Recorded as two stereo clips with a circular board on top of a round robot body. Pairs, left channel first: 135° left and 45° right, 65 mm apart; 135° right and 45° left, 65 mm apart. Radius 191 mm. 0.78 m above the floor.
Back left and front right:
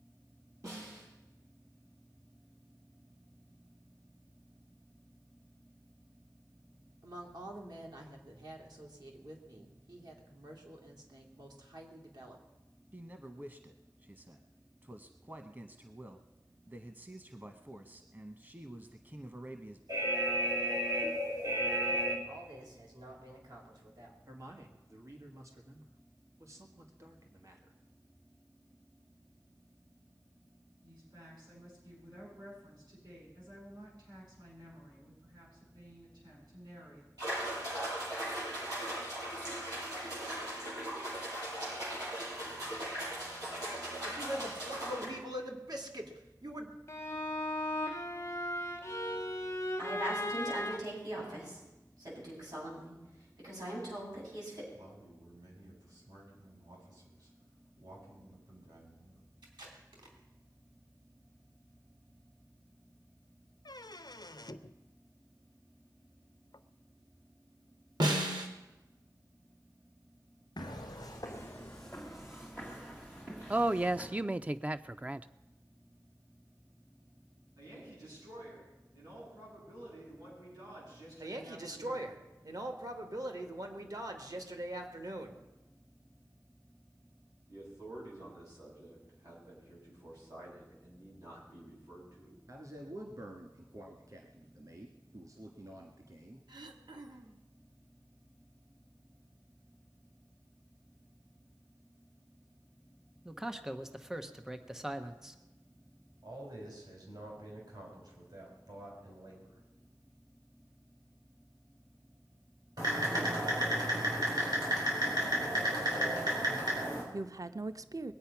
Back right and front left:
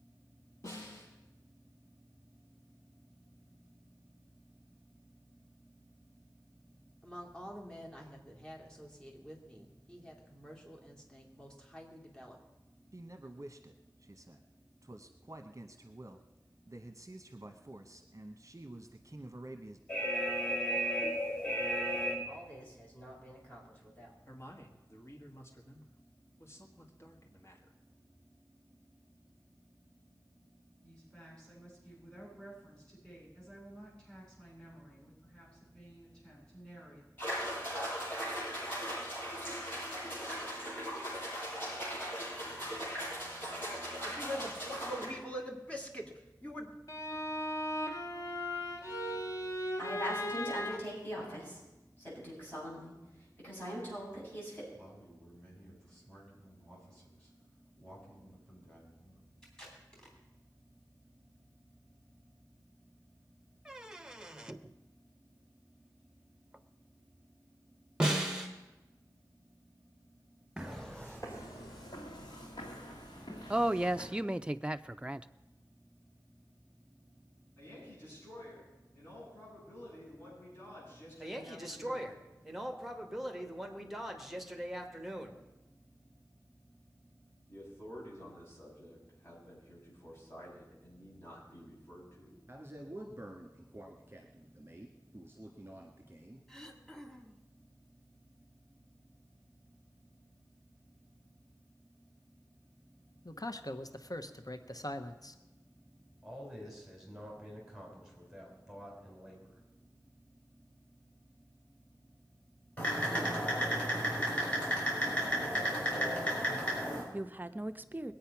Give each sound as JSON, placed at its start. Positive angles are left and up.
{"t": 0.6, "sound": "a snare drum", "azimuth_deg": -85, "distance_m": 8.0}
{"t": 7.0, "sound": "a woman speaking", "azimuth_deg": -55, "distance_m": 3.0}
{"t": 12.9, "sound": "a man speaking", "azimuth_deg": 10, "distance_m": 1.0}
{"t": 19.9, "sound": "an alarm", "azimuth_deg": -60, "distance_m": 3.5}
{"t": 22.2, "sound": "a man speaking", "azimuth_deg": -65, "distance_m": 4.5}
{"t": 24.3, "sound": "a man speaking", "azimuth_deg": -85, "distance_m": 1.8}
{"t": 30.8, "sound": "a woman speaking", "azimuth_deg": -55, "distance_m": 8.0}
{"t": 37.2, "sound": "a splash", "azimuth_deg": -70, "distance_m": 9.5}
{"t": 44.1, "sound": "a man speaking", "azimuth_deg": -60, "distance_m": 2.5}
{"t": 46.9, "sound": "a violin", "azimuth_deg": -175, "distance_m": 0.9}
{"t": 49.8, "sound": "a woman speaking", "azimuth_deg": -70, "distance_m": 8.0}
{"t": 54.7, "sound": "a man speaking", "azimuth_deg": -55, "distance_m": 9.0}
{"t": 59.4, "sound": "tape being pulled", "azimuth_deg": -55, "distance_m": 3.0}
{"t": 63.6, "sound": "a squeak", "azimuth_deg": 125, "distance_m": 0.7}
{"t": 68.0, "sound": "a snare drum", "azimuth_deg": -35, "distance_m": 1.2}
{"t": 70.6, "sound": "footsteps", "azimuth_deg": 125, "distance_m": 1.4}
{"t": 73.5, "sound": "a man speaking", "azimuth_deg": -10, "distance_m": 0.6}
{"t": 77.6, "sound": "a woman speaking", "azimuth_deg": -75, "distance_m": 10.0}
{"t": 81.2, "sound": "a woman speaking", "azimuth_deg": -40, "distance_m": 2.0}
{"t": 87.5, "sound": "a man speaking", "azimuth_deg": -75, "distance_m": 7.5}
{"t": 92.5, "sound": "a man speaking", "azimuth_deg": -10, "distance_m": 1.7}
{"t": 96.5, "sound": "throat clearing", "azimuth_deg": -50, "distance_m": 1.3}
{"t": 103.2, "sound": "a man speaking", "azimuth_deg": -130, "distance_m": 1.0}
{"t": 106.2, "sound": "a man speaking", "azimuth_deg": -35, "distance_m": 4.0}
{"t": 112.8, "sound": "typing on a keyboard", "azimuth_deg": -65, "distance_m": 6.0}
{"t": 117.1, "sound": "a woman speaking", "azimuth_deg": -15, "distance_m": 0.6}